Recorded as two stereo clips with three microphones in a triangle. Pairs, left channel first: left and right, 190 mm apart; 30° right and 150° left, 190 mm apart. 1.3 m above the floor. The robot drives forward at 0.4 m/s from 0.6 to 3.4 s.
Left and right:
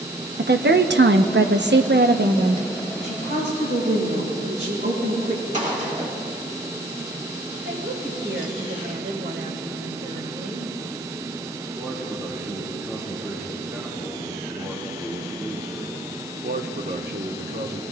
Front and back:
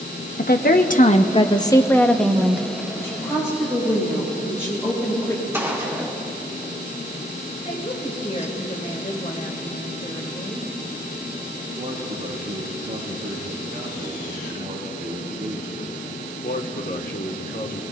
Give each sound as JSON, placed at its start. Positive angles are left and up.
{"t": 0.4, "sound": "a woman speaking", "azimuth_deg": -65, "distance_m": 0.7}
{"t": 3.0, "sound": "a woman speaking", "azimuth_deg": -105, "distance_m": 6.0}
{"t": 5.5, "sound": "a gunshot", "azimuth_deg": -135, "distance_m": 1.8}
{"t": 7.6, "sound": "a woman speaking", "azimuth_deg": -85, "distance_m": 2.5}
{"t": 11.8, "sound": "a man speaking", "azimuth_deg": -165, "distance_m": 1.8}
{"t": 16.4, "sound": "a man speaking", "azimuth_deg": -65, "distance_m": 1.1}